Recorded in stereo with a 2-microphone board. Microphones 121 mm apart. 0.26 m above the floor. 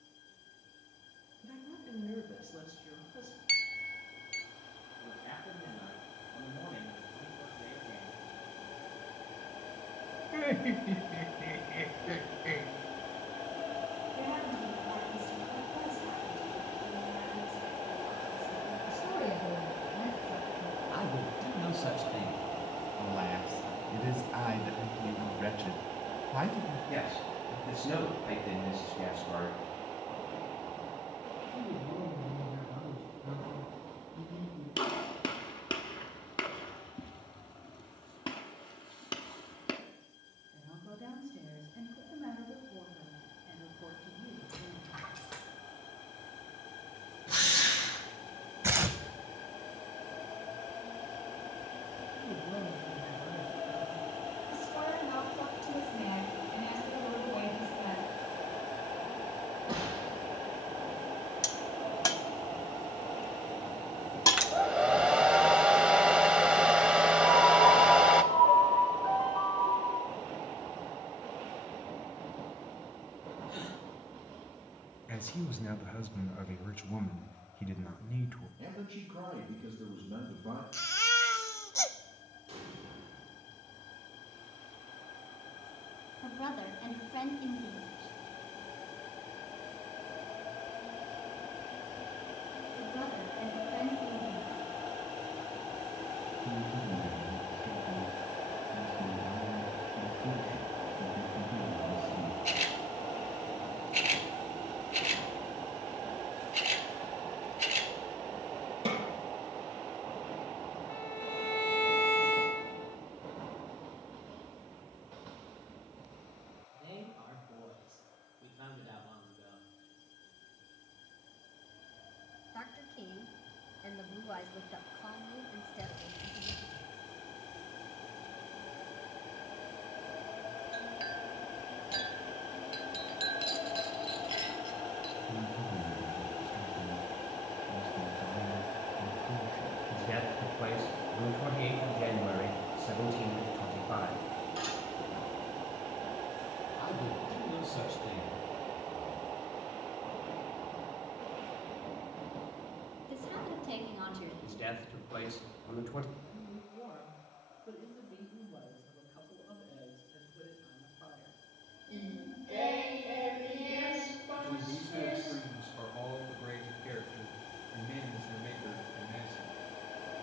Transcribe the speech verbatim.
But I'm not nervous lest your husband. It was after midnight on the morning of the twenty-first day of January. You happen to be the part, Mister What does happen to you when the man is the story of the life. I will do no such thing. Alas, it is I that make you wretched. Why did you... Yes, this note typed in Missus Gaspard. Then I'll go downstairs and put the matter before her and report to you then. The squire now clucked to his nag, and Esther rode away to sled. As he was now the husband of a rich woman, he did not need to... And then she cried because there was none to buy... Her brother and her friend engaged. Her brother and her friend engaged. The other man was taken into a dire inclusion that had begun in the summer. They are boys. We found it out long ago. Doctor King and the blue eyes looked up calmly and steadily into his face. The other man was taken into the dire inclusion. His death took place on the twenty-eighth of January, seventeen twenty-five. I will do no such thing. This habit of taking onto your... His death took place on the twentieth... Then lukewarm, put in the beaten whites of a couple of eggs and put it on the fire. Between these two extremes are all the grades of character, and man is their maker and master.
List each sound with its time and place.
1.4 s a woman speaking: 15° right (ahead or behind), 4 m
3.5 s a clink: 10° left (ahead or behind), 0.6 m
5.0 s a man speaking: 60° left (ahead or behind), 4 m
10.3 s laughter: 10° left (ahead or behind), 0.9 m
14.2 s a woman speaking: 55° right (ahead or behind), 6.5 m
18.9 s a woman speaking: 50° left (ahead or behind), 2.5 m
20.9 s a man speaking: 30° left (ahead or behind), 2.5 m
23.0 s a man speaking: 10° right (ahead or behind), 1.7 m
26.9 s a man speaking: 25° left (ahead or behind), 3.5 m
31.5 s a man speaking: 60° right (ahead or behind), 3 m
34.8 s a gunshot: 40° left (ahead or behind), 1.0 m
40.5 s a woman speaking: 25° right (ahead or behind), 5 m
44.5 s a dropped coin: 5° left (ahead or behind), 4 m
47.3 s a drill: 45° left (ahead or behind), 7.5 m
48.6 s tearing paper: 20° right (ahead or behind), 0.8 m
52.1 s a man speaking: 40° left (ahead or behind), 2.0 m
54.5 s a woman speaking: 75° left (ahead or behind), 7.5 m
59.7 s a gunshot: 35° right (ahead or behind), 5 m
61.4 s a crack: 30° left (ahead or behind), 0.7 m
64.3 s a hair dryer: 10° right (ahead or behind), 0.7 m
67.2 s a piano: 45° left (ahead or behind), 1.4 m
73.5 s a gasp: 35° left (ahead or behind), 2.5 m
75.1 s a man speaking: 15° left (ahead or behind), 1.0 m
78.6 s a man speaking: 50° right (ahead or behind), 4.5 m
80.7 s a baby crying: 25° left (ahead or behind), 0.6 m
82.5 s an explosion: 65° right (ahead or behind), 4.5 m
86.2 s a woman speaking: 45° left (ahead or behind), 1.5 m
92.8 s a woman speaking: 30° left (ahead or behind), 5 m
96.5 s a man speaking: 35° right (ahead or behind), 2 m
102.5 s a camera shutter: 80° right, 1.1 m
108.8 s a snare drum: 55° right (ahead or behind), 3.5 m
110.9 s a violin: 20° left (ahead or behind), 0.7 m
116.7 s a man speaking: 40° right (ahead or behind), 5 m
122.5 s a woman speaking: 25° left (ahead or behind), 1.2 m
125.8 s scissors: 80° left, 4 m
130.7 s a clink: 45° right (ahead or behind), 0.8 m
135.3 s a man speaking: 45° left (ahead or behind), 1.6 m
139.9 s a man speaking: 20° left (ahead or behind), 1.5 m
144.6 s dishes clattering: 55° right (ahead or behind), 5 m
146.8 s a man speaking: 70° left (ahead or behind), 5 m
153.1 s a woman speaking: 55° right (ahead or behind), 2 m
154.4 s a man speaking: 55° left (ahead or behind), 2.5 m
156.2 s a woman speaking: 25° left (ahead or behind), 6 m
161.9 s singing: 70° right (ahead or behind), 5 m
164.4 s a man speaking: 15° left (ahead or behind), 4.5 m